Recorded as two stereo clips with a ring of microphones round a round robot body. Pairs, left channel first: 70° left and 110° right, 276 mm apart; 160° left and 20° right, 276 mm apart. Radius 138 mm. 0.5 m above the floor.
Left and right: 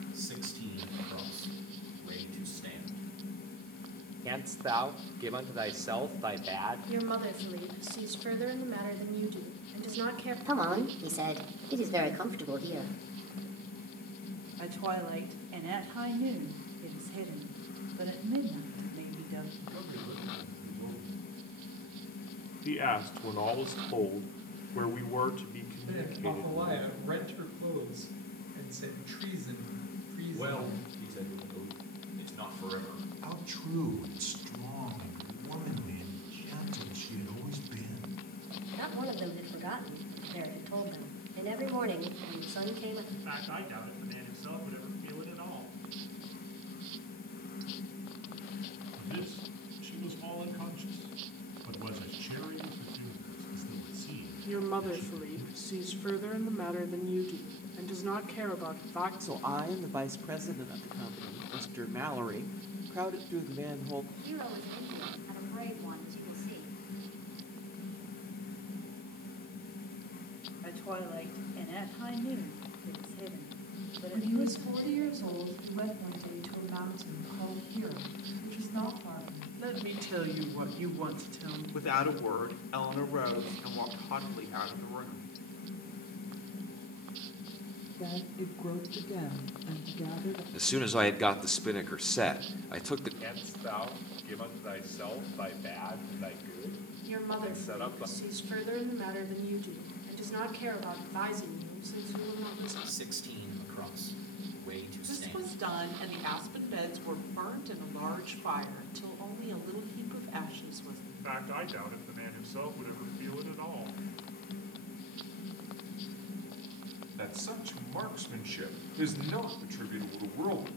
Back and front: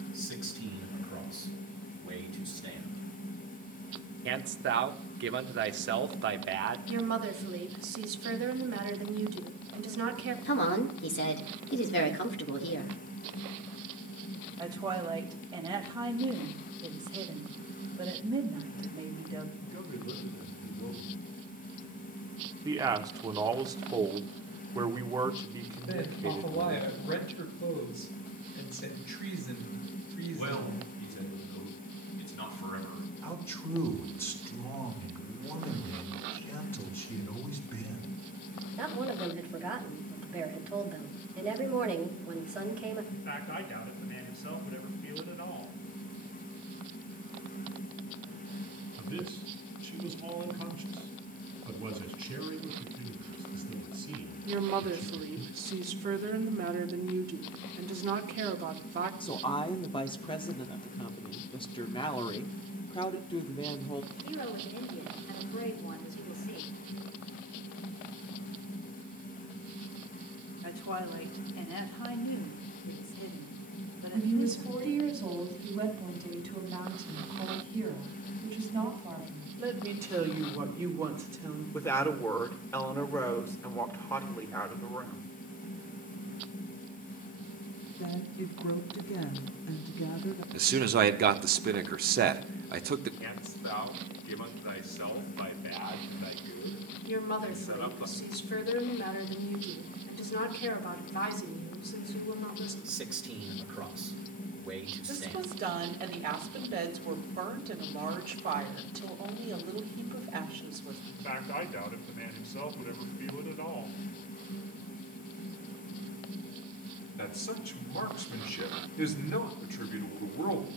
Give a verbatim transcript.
sixteen across. Way to stand. Canst thou give unto thyself thy bad? Your mother, Philippe, sees further in the matter than you do, and does not care. Come on, he said. It is very comfortable here. At twilight and at high noon it is hidden, but at midnight it may be dug. He asked, when all was told, where we were to be communicated. Then Athaliah rent her clothes and said, treason, treason. Well, he said, it's not forever. How true and strong and womanly and gentle she had always been. Not one of them had forgotten what Claire had told them. And every morning, when the sun came... In fact, I doubt if the man himself would ever feel it at all. Of this, she was all unconscious, but was as chary of the tears as they had seen. Your mother, Philippe, sees further in the matter than you do, and does not care about the fact. So I and the vice president of the company, Mister Mallory, crowded through the Van Holt. Hero is Indian, and a brave one, as you will see. At twilight and at high noon, it is hidden. But when he was forty years old, he went one day to a mountain called Hero, which is not far from him. Let me tell you what you want to tell me. Without a word, Eleanor rose and walked haughtily out of the room. Then it groped again, and together... As soon as I had got the spinnaker set, I took the... Canst thou give unto thyself thy bad and thy good? Your mother, Philippe, sees further in the matter than you do, and does not care about advising you, since you will not listen. Sixteen across. Way to this stand. Was done, and the aspen beds were burnt in a large fire, till only a little heap of ashes was... In fact, I doubt if the man himself would ever feel it at all. That such marksmanship is not attributable to whirlwind.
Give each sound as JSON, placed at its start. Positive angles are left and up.
{"t": 0.1, "sound": "a man speaking", "azimuth_deg": -160, "distance_m": 6.5}
{"t": 4.2, "sound": "a man speaking", "azimuth_deg": -40, "distance_m": 0.8}
{"t": 6.9, "sound": "a woman speaking", "azimuth_deg": -65, "distance_m": 1.9}
{"t": 10.4, "sound": "a woman speaking", "azimuth_deg": 175, "distance_m": 1.6}
{"t": 14.6, "sound": "a woman speaking", "azimuth_deg": -95, "distance_m": 2.5}
{"t": 19.6, "sound": "a man speaking", "azimuth_deg": -135, "distance_m": 5.0}
{"t": 22.6, "sound": "a man speaking", "azimuth_deg": 40, "distance_m": 0.9}
{"t": 25.9, "sound": "a woman speaking", "azimuth_deg": -145, "distance_m": 6.5}
{"t": 30.3, "sound": "a man speaking", "azimuth_deg": 170, "distance_m": 6.5}
{"t": 33.2, "sound": "a man speaking", "azimuth_deg": -120, "distance_m": 4.0}
{"t": 38.8, "sound": "a woman speaking", "azimuth_deg": -105, "distance_m": 3.5}
{"t": 43.1, "sound": "a man speaking", "azimuth_deg": -145, "distance_m": 5.0}
{"t": 49.0, "sound": "a man speaking", "azimuth_deg": -95, "distance_m": 6.0}
{"t": 54.5, "sound": "a woman speaking", "azimuth_deg": -20, "distance_m": 1.1}
{"t": 59.2, "sound": "a woman speaking", "azimuth_deg": -175, "distance_m": 0.7}
{"t": 64.1, "sound": "a woman speaking", "azimuth_deg": -140, "distance_m": 3.0}
{"t": 70.6, "sound": "a woman speaking", "azimuth_deg": 150, "distance_m": 2.0}
{"t": 74.1, "sound": "a woman speaking", "azimuth_deg": -95, "distance_m": 5.0}
{"t": 79.6, "sound": "a woman speaking", "azimuth_deg": -105, "distance_m": 4.0}
{"t": 81.7, "sound": "a woman speaking", "azimuth_deg": 80, "distance_m": 1.4}
{"t": 88.0, "sound": "a woman speaking", "azimuth_deg": 135, "distance_m": 0.9}
{"t": 90.5, "sound": "a man speaking", "azimuth_deg": -20, "distance_m": 0.7}
{"t": 93.2, "sound": "a man speaking", "azimuth_deg": 150, "distance_m": 2.0}
{"t": 97.1, "sound": "a woman speaking", "azimuth_deg": -145, "distance_m": 3.0}
{"t": 102.8, "sound": "a man speaking", "azimuth_deg": -110, "distance_m": 1.9}
{"t": 105.1, "sound": "a woman speaking", "azimuth_deg": -80, "distance_m": 2.0}
{"t": 111.1, "sound": "a man speaking", "azimuth_deg": -150, "distance_m": 2.0}
{"t": 117.2, "sound": "a man speaking", "azimuth_deg": -145, "distance_m": 3.0}